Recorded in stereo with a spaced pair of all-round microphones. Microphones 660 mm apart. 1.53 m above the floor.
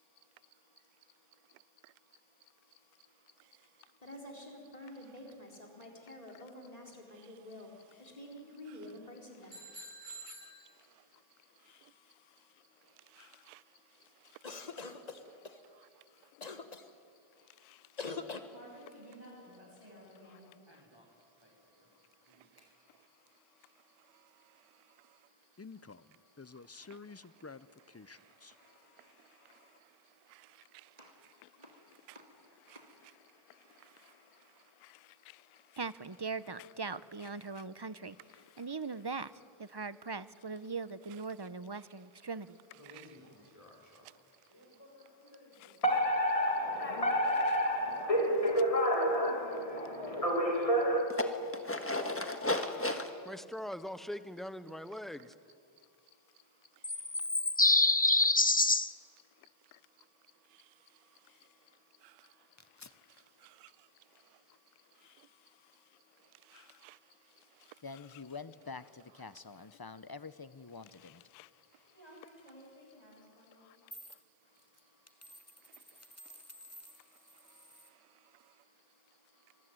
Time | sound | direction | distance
4.0 | a woman speaking | 75° left (ahead or behind) | 4.5 m
9.5 | a bicycle bell | 70° left (ahead or behind) | 9.5 m
14.4 | a cough | 80° left | 1.6 m
18.5 | a woman speaking | 85° right | 9 m
20.7 | a man speaking | 40° right (ahead or behind) | 4.5 m
22.6 | a finger snap | 35° right (ahead or behind) | 6 m
25.6 | a man speaking | 25° left (ahead or behind) | 0.5 m
31.0 | chopping | 75° right (ahead or behind) | 3 m
35.8 | a woman speaking | 40° right (ahead or behind) | 0.7 m
42.7 | a man speaking | 65° left (ahead or behind) | 5 m
44.5 | a man speaking | 40° left (ahead or behind) | 8.5 m
45.8 | a fire alarm | 60° left (ahead or behind) | 3.5 m
51.1 | dishes clattering | 20° left (ahead or behind) | 1.6 m
53.2 | a man speaking | centre (ahead or behind) | 0.9 m
56.8 | a bird | 15° left (ahead or behind) | 0.6 m
62.6 | tearing paper | 25° left (ahead or behind) | 0.6 m
67.8 | a man speaking | 35° left (ahead or behind) | 0.8 m
71.9 | a woman speaking | 80° left | 9.5 m
73.9 | a dropped coin | 20° left (ahead or behind) | 2 m